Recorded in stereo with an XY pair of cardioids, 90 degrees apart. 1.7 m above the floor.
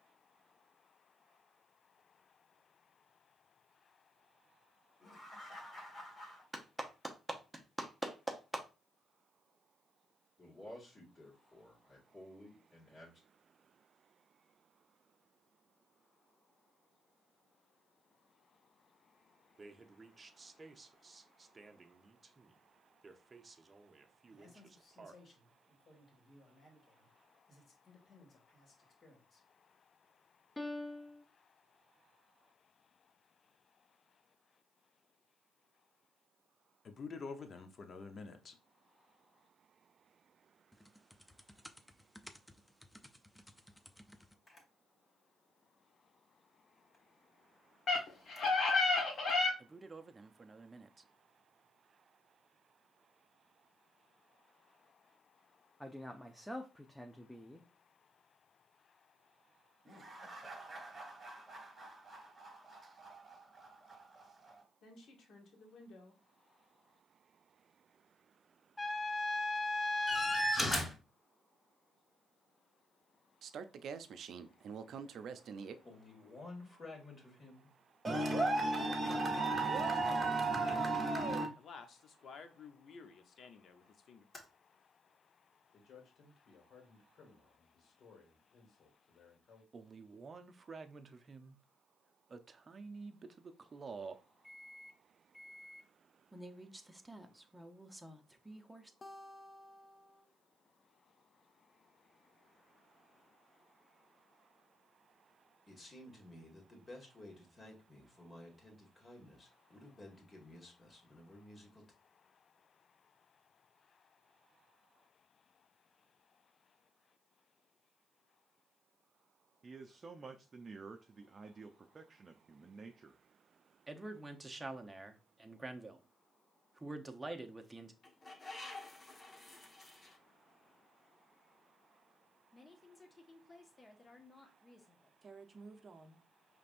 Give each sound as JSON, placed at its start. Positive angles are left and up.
{"t": 5.0, "sound": "laughter", "azimuth_deg": 40, "distance_m": 2.5}
{"t": 6.5, "sound": "a clap", "azimuth_deg": -5, "distance_m": 0.9}
{"t": 10.4, "sound": "a man speaking", "azimuth_deg": 30, "distance_m": 2.0}
{"t": 19.6, "sound": "a man speaking", "azimuth_deg": -30, "distance_m": 0.8}
{"t": 24.3, "sound": "a man speaking", "azimuth_deg": 50, "distance_m": 2.5}
{"t": 30.6, "sound": "a piano", "azimuth_deg": 20, "distance_m": 0.6}
{"t": 36.9, "sound": "a man speaking", "azimuth_deg": 50, "distance_m": 0.8}
{"t": 40.7, "sound": "typing on a keyboard", "azimuth_deg": 5, "distance_m": 0.5}
{"t": 44.5, "sound": "a camera shutter", "azimuth_deg": 30, "distance_m": 1.8}
{"t": 47.9, "sound": "a scream", "azimuth_deg": 60, "distance_m": 1.5}
{"t": 49.6, "sound": "a man speaking", "azimuth_deg": -25, "distance_m": 0.5}
{"t": 55.8, "sound": "a man speaking", "azimuth_deg": 5, "distance_m": 0.6}
{"t": 59.9, "sound": "laughter", "azimuth_deg": -15, "distance_m": 1.6}
{"t": 64.8, "sound": "a woman speaking", "azimuth_deg": 70, "distance_m": 1.5}
{"t": 68.8, "sound": "a trumpet", "azimuth_deg": 20, "distance_m": 0.7}
{"t": 70.1, "sound": "a door slam", "azimuth_deg": 30, "distance_m": 2.5}
{"t": 73.4, "sound": "a man speaking", "azimuth_deg": -70, "distance_m": 0.5}
{"t": 75.8, "sound": "a man speaking", "azimuth_deg": 35, "distance_m": 2.0}
{"t": 78.0, "sound": "a clap", "azimuth_deg": -30, "distance_m": 1.4}
{"t": 81.6, "sound": "a man speaking", "azimuth_deg": 65, "distance_m": 0.8}
{"t": 84.3, "sound": "typing on a keyboard", "azimuth_deg": 35, "distance_m": 1.8}
{"t": 85.7, "sound": "a man speaking", "azimuth_deg": 65, "distance_m": 2.0}
{"t": 89.7, "sound": "a man speaking", "azimuth_deg": -40, "distance_m": 0.6}
{"t": 94.4, "sound": "a microwave", "azimuth_deg": 15, "distance_m": 0.8}
{"t": 96.3, "sound": "a woman speaking", "azimuth_deg": -10, "distance_m": 0.8}
{"t": 99.0, "sound": "a guitar", "azimuth_deg": 35, "distance_m": 0.6}
{"t": 105.7, "sound": "a man speaking", "azimuth_deg": 30, "distance_m": 1.9}
{"t": 119.6, "sound": "a man speaking", "azimuth_deg": -35, "distance_m": 0.5}
{"t": 123.9, "sound": "a man speaking", "azimuth_deg": -15, "distance_m": 0.8}
{"t": 128.0, "sound": "a bird", "azimuth_deg": 30, "distance_m": 1.2}
{"t": 132.5, "sound": "a woman speaking", "azimuth_deg": 30, "distance_m": 1.1}
{"t": 135.2, "sound": "a woman speaking", "azimuth_deg": -35, "distance_m": 0.7}